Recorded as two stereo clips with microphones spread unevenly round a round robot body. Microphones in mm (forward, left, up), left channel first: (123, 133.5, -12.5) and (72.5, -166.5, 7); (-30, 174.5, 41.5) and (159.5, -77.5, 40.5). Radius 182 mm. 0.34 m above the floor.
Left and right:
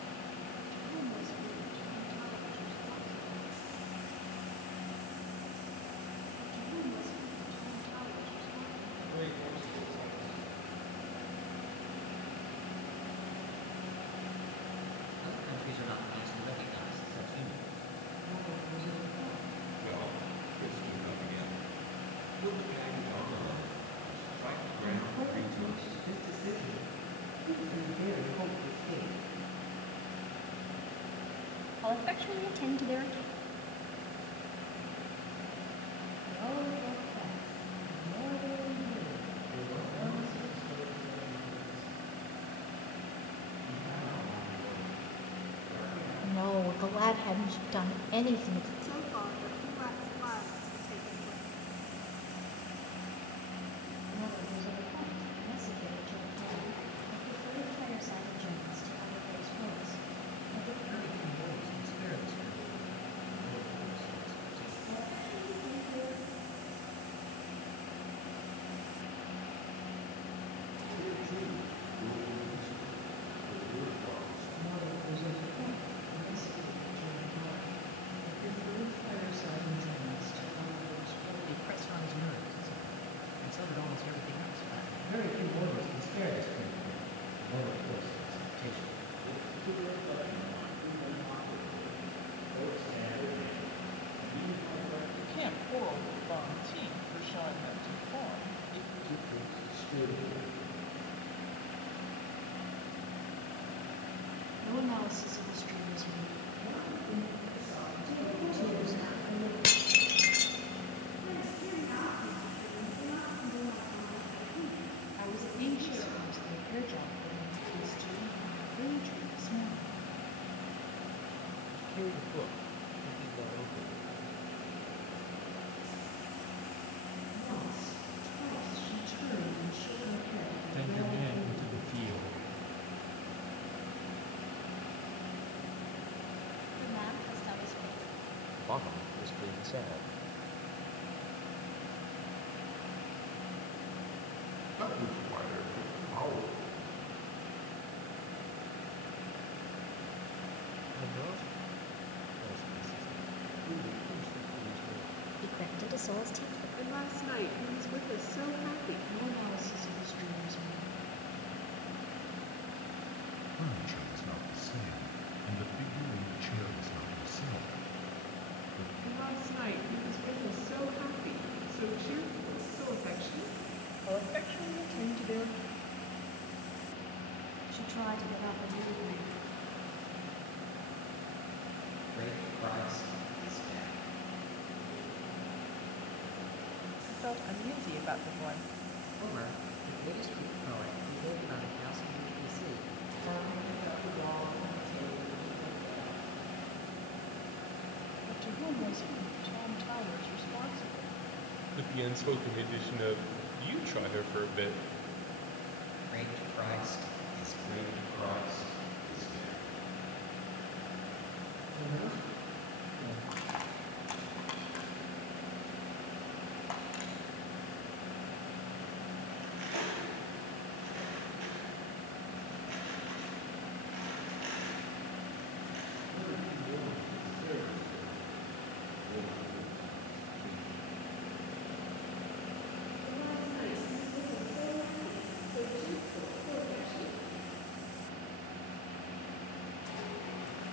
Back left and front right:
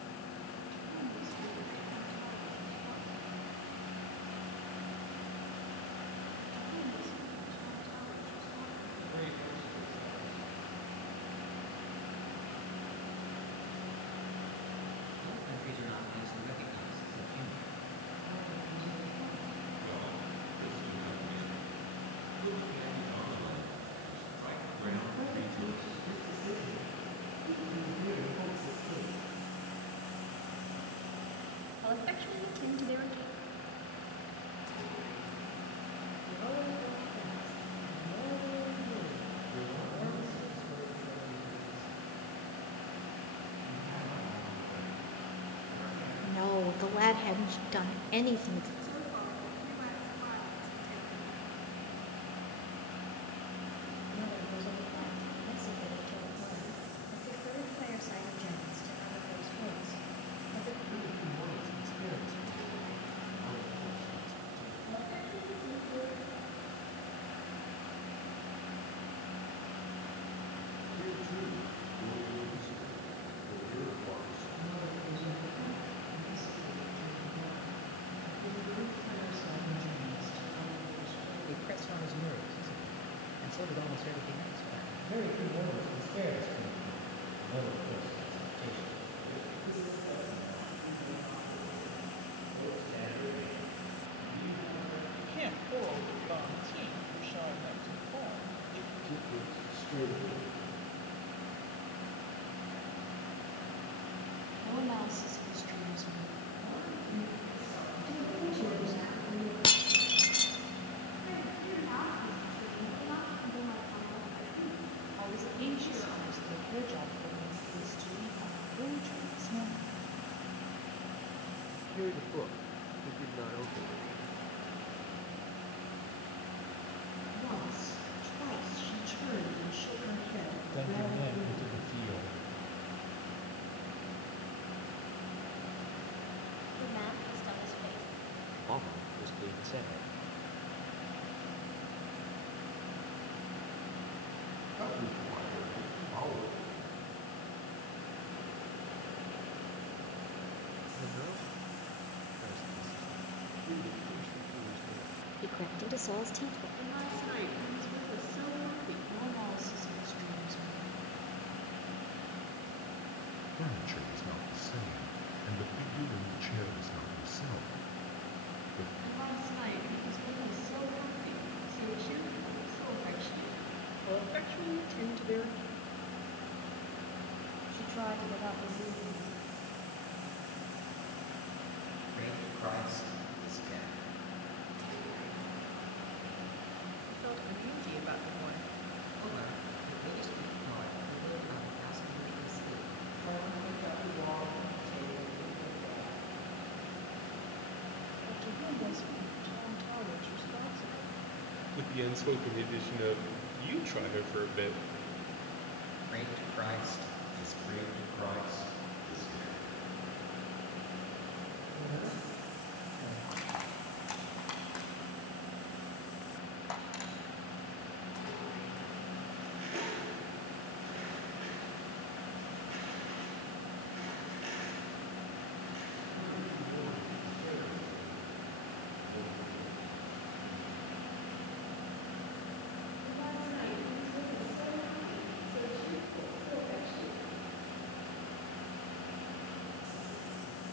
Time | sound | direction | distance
0.6 | a woman speaking | 75° right | 3.5 m
6.4 | a woman speaking | 85° right | 4.5 m
8.8 | a man speaking | 95° right | 8 m
15.2 | a man speaking | 120° right | 4.5 m
18.2 | a woman speaking | 100° right | 9 m
19.8 | a man speaking | 95° right | 5.5 m
24.8 | a woman speaking | 100° right | 2.5 m
31.8 | a woman speaking | 15° right | 2.5 m
36.3 | a woman speaking | straight behind | 1.8 m
39.5 | a man speaking | 165° right | 6.5 m
43.6 | a man speaking | 80° right | 7 m
46.2 | a woman speaking | 135° left | 0.9 m
48.8 | a woman speaking | straight ahead | 3 m
54.1 | a woman speaking | 170° right | 2 m
60.9 | a man speaking | 25° left | 3.5 m
64.8 | a woman speaking | 160° right | 7 m
71.0 | a man speaking | 170° right | 5.5 m
74.6 | a woman speaking | 100° right | 7 m
81.5 | a woman speaking | 70° left | 1.5 m
85.1 | a man speaking | 125° right | 2.5 m
89.2 | a man speaking | 90° right | 6.5 m
95.1 | a woman speaking | 10° left | 2 m
99.0 | a man speaking | 95° left | 3.5 m
104.6 | a woman speaking | 75° right | 3 m
106.6 | a woman speaking | 95° right | 8.5 m
108.1 | a woman speaking | 145° right | 5.5 m
109.6 | dishes clattering | 65° left | 0.7 m
111.2 | a woman speaking | 150° left | 3.5 m
115.2 | a woman speaking | 25° left | 2 m
121.8 | a man speaking | 55° left | 1.0 m
127.3 | a woman speaking | 130° left | 4.5 m
130.7 | a man speaking | 155° right | 1.6 m
136.7 | a woman speaking | 110° left | 1.9 m
138.6 | a man speaking | 35° right | 0.8 m
144.8 | a man speaking | 135° right | 3 m
150.9 | a man speaking | 40° right | 1.2 m
155.4 | a woman speaking | 85° left | 1.0 m
156.8 | a woman speaking | straight ahead | 3 m
159.1 | a woman speaking | 60° right | 2.5 m
163.6 | a man speaking | 100° left | 1.1 m
169.0 | a woman speaking | 70° right | 3.5 m
174.1 | a woman speaking | 165° left | 1.8 m
177.7 | a woman speaking | 135° right | 1.6 m
182.2 | a man speaking | 160° left | 6.5 m
187.1 | a woman speaking | 15° right | 1.5 m
189.2 | a man speaking | 65° right | 4 m
193.2 | a woman speaking | 165° right | 8.5 m
198.3 | a woman speaking | 10° left | 1.8 m
201.8 | a man speaking | 80° right | 1.2 m
206.1 | a man speaking | 70° left | 4.5 m
207.7 | a man speaking | 165° right | 7.5 m
211.7 | a man speaking | 65° right | 7 m
213.2 | crushing | 120° left | 3.5 m
219.3 | cutlery clinking | 125° right | 4.5 m
226.1 | a man speaking | 60° right | 6 m
233.0 | a woman speaking | 155° left | 6.5 m